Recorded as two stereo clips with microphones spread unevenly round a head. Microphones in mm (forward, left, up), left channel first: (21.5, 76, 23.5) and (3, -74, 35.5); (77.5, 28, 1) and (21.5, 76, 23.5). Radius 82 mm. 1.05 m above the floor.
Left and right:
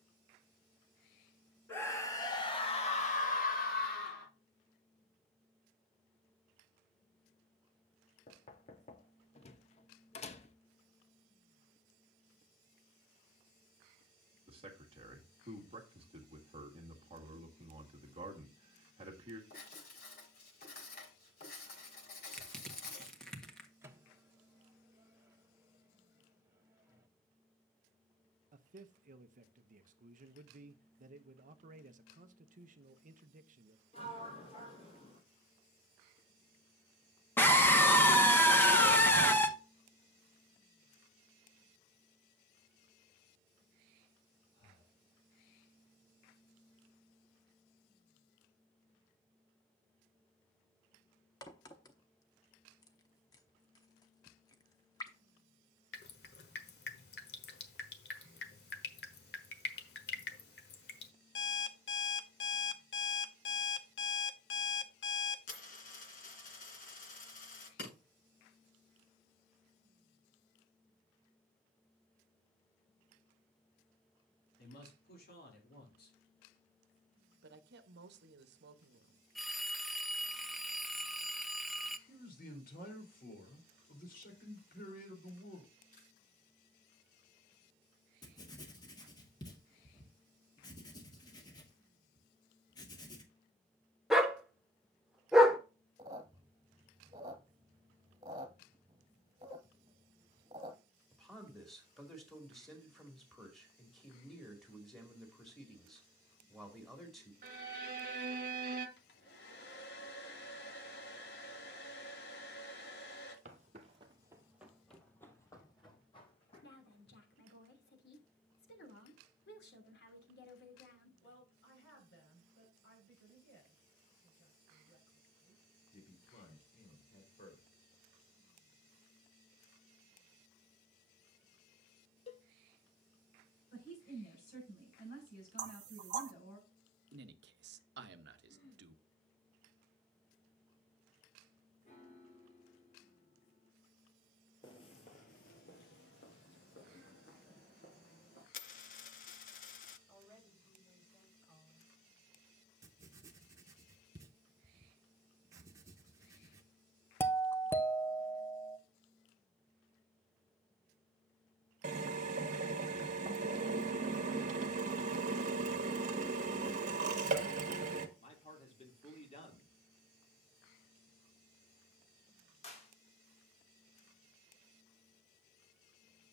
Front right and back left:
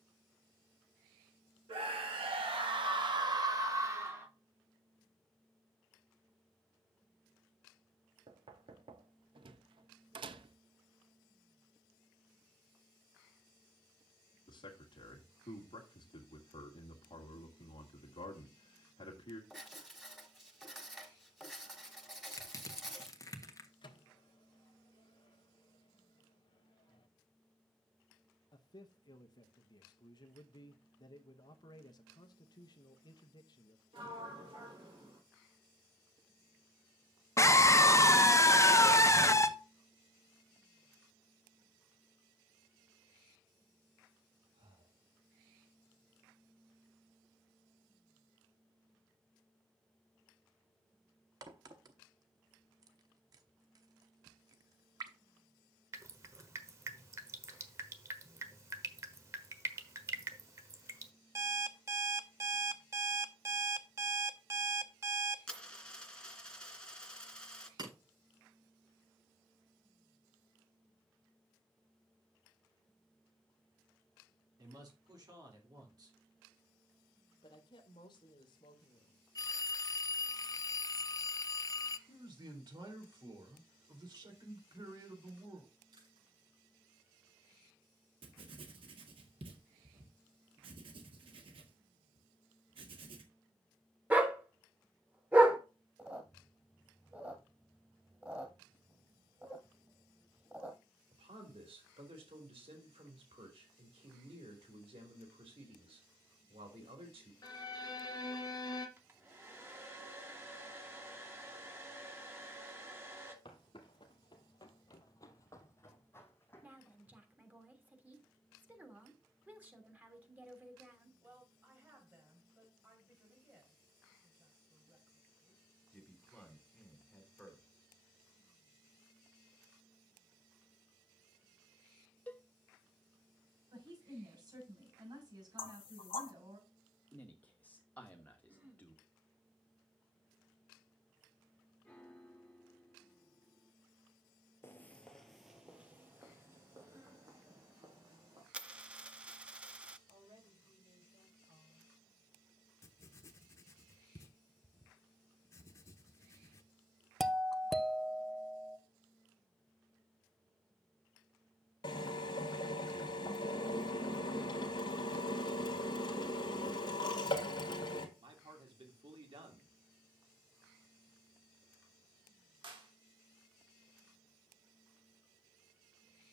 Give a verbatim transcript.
The secretary, who breakfasted with her in the parlor looking onto the garden, had appeared. A fifth ill effect of the exclusion would be that it would operate as a constitutional interdiction of... They must push on at once. But I kept mostly in the smoking room. Here's the entire flora of the second period of the world. Upon this, Featherstone descended from his perch and came near to examine the proceedings, while the other two... Now then, Jack, my boy, said he, spin along. We'll show them how we can get over the ground. Well, I have been, but I'd begin again. Dippy plunged in head first. But he's in there, certainly, unless he has gone out through the window or... In any case, I am not his dupe. Already he knows that all. Fully done.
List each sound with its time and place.
1.7 s a scream: 155° left, 2.5 m; by 4.3 s 75° left, 1.9 m
8.3 s knocking: 135° left, 0.7 m
14.5 s a man speaking: 45° right, 1.7 m
19.5 s writing: 55° left, 5.5 m
22.3 s crushing: 5° right, 1.5 m
23.8 s a microwave: 25° right, 1.4 m
28.5 s a man speaking: 60° right, 0.8 m
33.9 s a sliding door: 135° left, 3.5 m
37.4 s a scream: 5° left, 1.6 m
44.5 s breathing: 145° left, 4.5 m
51.4 s a crack: 150° left, 0.8 m
55.9 s dripping: 110° left, 1.2 m
61.4 s an alarm clock: 90° left, 1.0 m
65.5 s a dropped coin: 45° left, 2.5 m
67.8 s breaking glass: 115° left, 7.5 m
74.6 s a man speaking: 100° left, 3 m
77.4 s a woman speaking: 80° right, 1.1 m
79.3 s a phone ringing: 5° right, 0.7 m
82.1 s a man speaking: 115° left, 4 m
85.9 s chewing: 125° left, 7.5 m
88.2 s writing: 150° left, 1.7 m
94.1 s a dog barking: straight behind, 0.8 m
96.0 s a squeak: 160° right, 1.7 m
101.1 s a man speaking: 170° left, 2.5 m
107.4 s a violin: 65° right, 1.5 m
109.0 s a hair dryer: 75° left, 2.5 m
113.5 s footsteps: 95° right, 1.4 m; by 117.2 s 30° left, 2.5 m
116.6 s a woman speaking: 70° left, 3 m
121.2 s a woman speaking: 80° left, 5 m
125.9 s a man speaking: 40° left, 3.5 m
132.3 s a cowbell: 30° left, 0.6 m
133.7 s a woman speaking: 110° left, 6.5 m
135.6 s knocking: 55° right, 0.9 m
137.1 s a man speaking: 120° right, 0.8 m
138.5 s throat clearing: 70° left, 2.5 m
141.8 s a piano: 35° left, 2 m
144.6 s footsteps: 25° left, 1.3 m; by 148.4 s 120° left, 3.5 m
148.5 s a dropped coin: 100° left, 0.5 m
150.1 s a woman speaking: 155° left, 6.5 m
152.8 s writing: 85° right, 0.6 m
157.2 s a doorbell: 20° left, 0.6 m
161.8 s a drill: 55° right, 1.6 m
168.2 s a man speaking: 135° left, 2.5 m
172.6 s a clap: 135° left, 2.5 m